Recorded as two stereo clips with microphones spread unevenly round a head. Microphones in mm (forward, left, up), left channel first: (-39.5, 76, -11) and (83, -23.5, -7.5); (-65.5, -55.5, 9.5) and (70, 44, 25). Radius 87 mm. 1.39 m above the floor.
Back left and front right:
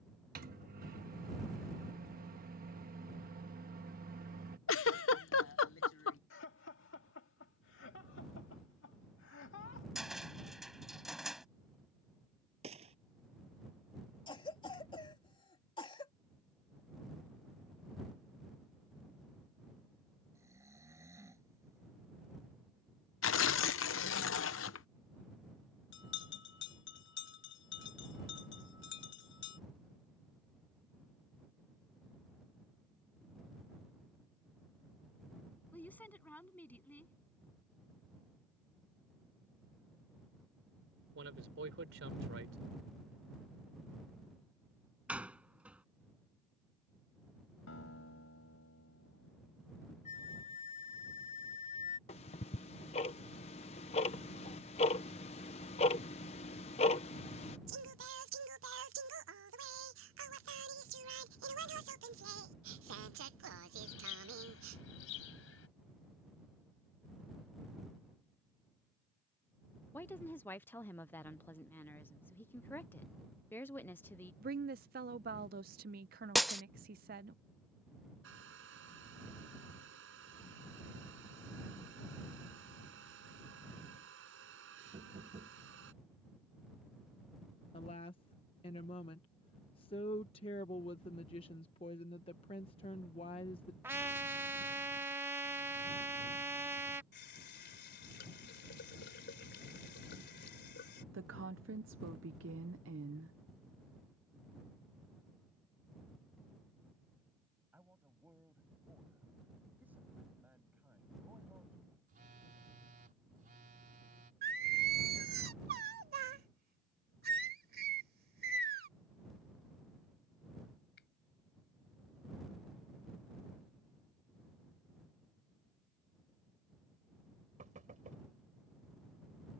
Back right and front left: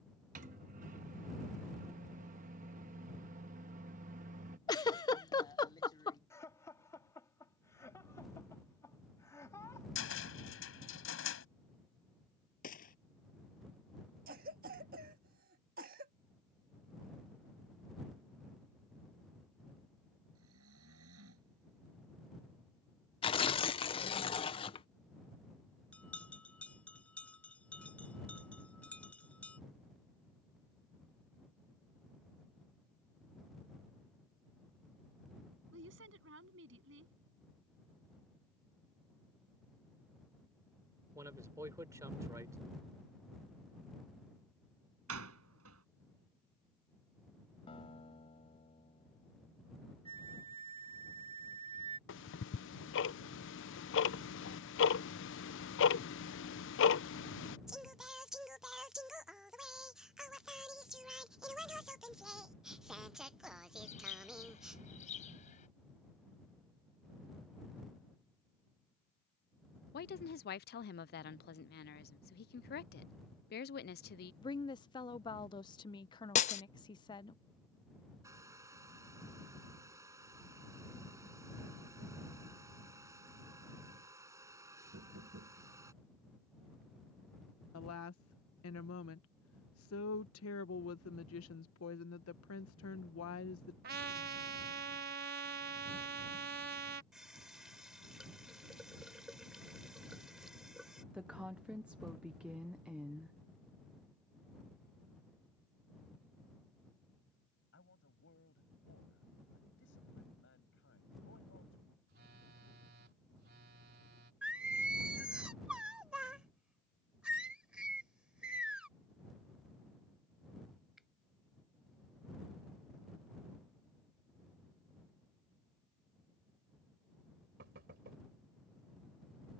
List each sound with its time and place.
0.3 s a microwave: 5° right
4.7 s a giggle: 150° left
6.3 s laughter: 140° left
9.9 s a cupboard door: 125° right
12.6 s a gunshot: 100° right
14.3 s a cough: 80° left
20.4 s snoring: 35° left
23.2 s tearing paper: 155° left
25.9 s a bell: 130° left
35.7 s a woman speaking: 60° left
41.1 s a man speaking: 35° right
45.1 s a door slam: 45° left
47.7 s a guitar: 155° left
50.0 s a flute: 90° left
52.1 s ticking: 160° right
57.7 s singing: 50° right
63.8 s a bird: 160° left
69.9 s a woman speaking: 140° right
74.4 s a woman speaking: 75° right
76.3 s breaking glass: 125° right
78.2 s a hair dryer: 35° right
84.9 s knocking: 15° left
87.7 s a woman speaking: 155° right
93.8 s a trumpet: 35° left
97.1 s a running tap: 120° left
101.1 s a woman speaking: 50° right
107.7 s a man speaking: 120° right
112.1 s a phone buzzing: straight ahead
114.4 s singing: 45° right
121.0 s a finger snap: 125° left
127.6 s knocking: 5° left